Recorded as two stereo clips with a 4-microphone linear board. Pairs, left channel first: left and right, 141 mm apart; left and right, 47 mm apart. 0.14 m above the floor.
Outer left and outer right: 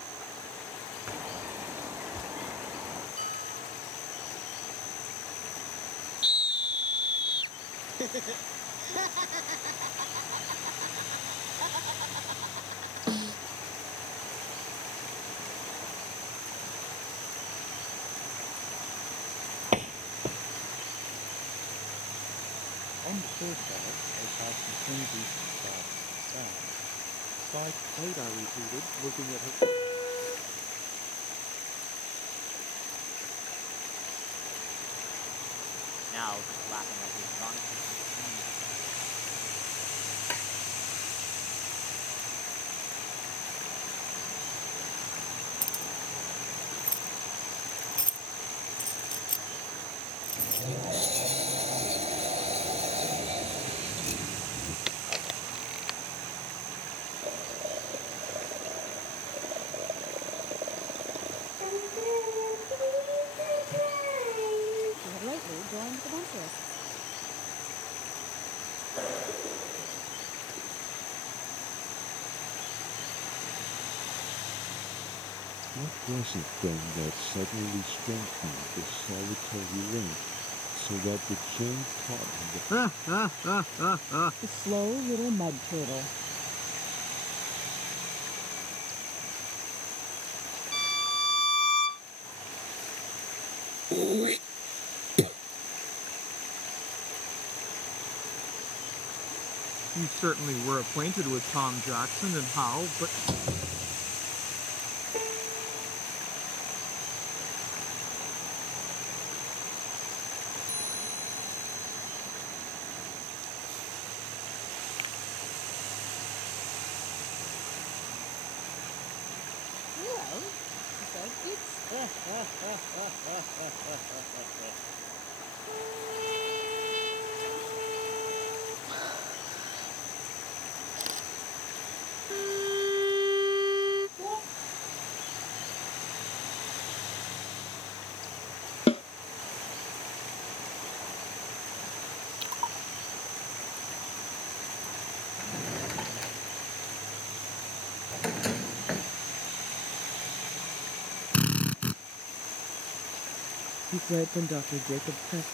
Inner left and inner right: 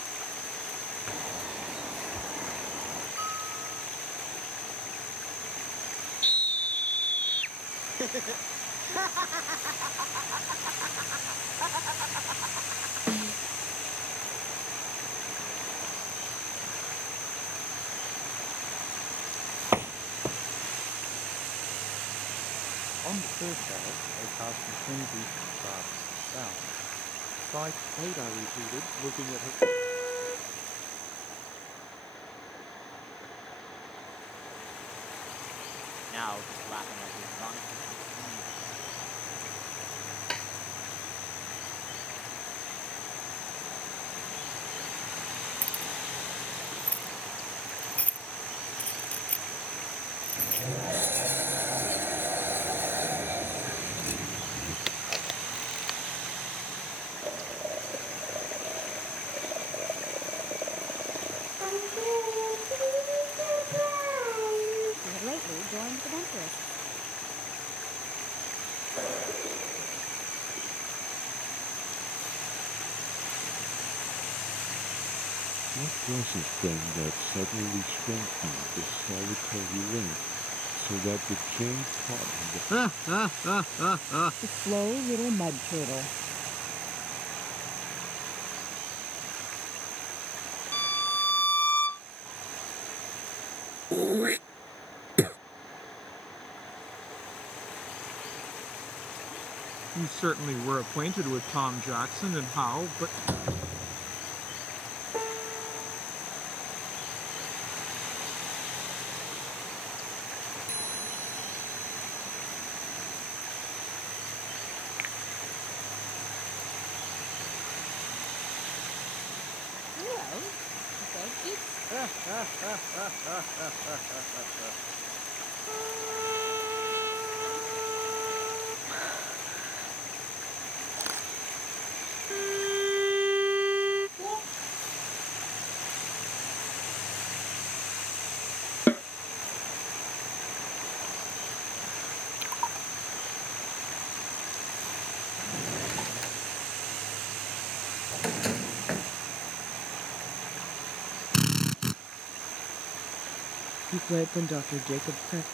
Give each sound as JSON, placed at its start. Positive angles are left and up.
{"t": 1.1, "sound": "a bird", "side_deg": -15}
{"t": 3.2, "sound": "a bell", "side_deg": -80}
{"t": 6.2, "sound": "a scream", "side_deg": 35}
{"t": 7.9, "sound": "laughter", "side_deg": -70}
{"t": 13.1, "sound": "a snare drum", "side_deg": -35}
{"t": 19.7, "sound": "a door slam", "side_deg": -70}
{"t": 23.0, "sound": "a man speaking", "side_deg": -85}
{"t": 28.0, "sound": "a man speaking", "side_deg": 20}
{"t": 29.6, "sound": "a piano", "side_deg": 45}
{"t": 36.1, "sound": "a man speaking", "side_deg": 0}
{"t": 40.3, "sound": "tapping", "side_deg": 15}
{"t": 45.6, "sound": "keys jangling", "side_deg": 35}
{"t": 50.4, "sound": "a sliding door", "side_deg": -55}
{"t": 54.9, "sound": "a camera shutter", "side_deg": -5}
{"t": 57.2, "sound": "boiling", "side_deg": -55}
{"t": 61.6, "sound": "singing", "side_deg": -65}
{"t": 65.0, "sound": "a woman speaking", "side_deg": -35}
{"t": 69.0, "sound": "a cough", "side_deg": -5}
{"t": 75.8, "sound": "a man speaking", "side_deg": -40}
{"t": 82.7, "sound": "laughter", "side_deg": 20}
{"t": 84.4, "sound": "a woman speaking", "side_deg": -40}
{"t": 90.7, "sound": "a violin", "side_deg": 50}
{"t": 93.9, "sound": "throat clearing", "side_deg": -55}
{"t": 100.0, "sound": "a woman speaking", "side_deg": -15}
{"t": 103.2, "sound": "a door slam", "side_deg": -45}
{"t": 105.1, "sound": "a piano", "side_deg": -85}
{"t": 110.7, "sound": "a chime", "side_deg": -75}
{"t": 115.0, "sound": "a finger snap", "side_deg": -40}
{"t": 120.0, "sound": "a woman speaking", "side_deg": 25}
{"t": 121.9, "sound": "laughter", "side_deg": -65}
{"t": 125.7, "sound": "a trumpet", "side_deg": -75}
{"t": 128.9, "sound": "breathing", "side_deg": -35}
{"t": 131.0, "sound": "a camera shutter", "side_deg": -70}
{"t": 132.3, "sound": "a violin", "side_deg": -35}
{"t": 134.2, "sound": "a child speaking", "side_deg": -15}
{"t": 138.9, "sound": "a snare drum", "side_deg": 50}
{"t": 142.4, "sound": "a splash", "side_deg": -40}
{"t": 145.4, "sound": "a drawer", "side_deg": 0}
{"t": 151.3, "sound": "a drill", "side_deg": 10}
{"t": 153.9, "sound": "a woman speaking", "side_deg": -25}